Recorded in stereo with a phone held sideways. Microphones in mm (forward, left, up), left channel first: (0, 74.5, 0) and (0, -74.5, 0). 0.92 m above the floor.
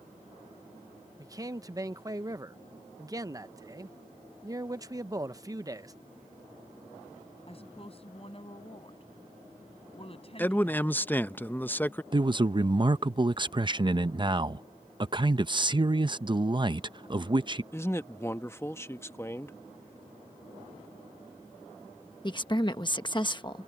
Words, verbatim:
We came to Banquet River again that day, near which we abode a few days. I suppose you won a reward. Edwin M. Stanton, the secretary. There was a remarkable expression in it now, a kind of serious delight of which he... Isn't it wonderful, she exclaimed. The experiment was successful.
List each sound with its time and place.
1.2 s a man speaking: 25° right (ahead or behind)
7.5 s a woman speaking: 40° left (ahead or behind)
10.4 s a man speaking: 10° left (ahead or behind)
12.1 s a man speaking: 30° right (ahead or behind)
17.7 s a man speaking: 15° left (ahead or behind)
22.2 s a woman speaking: 30° left (ahead or behind)